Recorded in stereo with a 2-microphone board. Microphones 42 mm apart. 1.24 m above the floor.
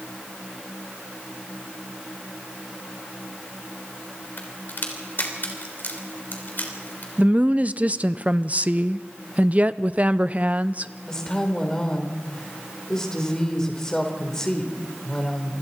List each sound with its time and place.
4.4 s a crack: 55° left (ahead or behind), 3.5 m
7.2 s a woman speaking: 35° right (ahead or behind), 0.5 m
11.1 s a woman speaking: 15° left (ahead or behind), 3.5 m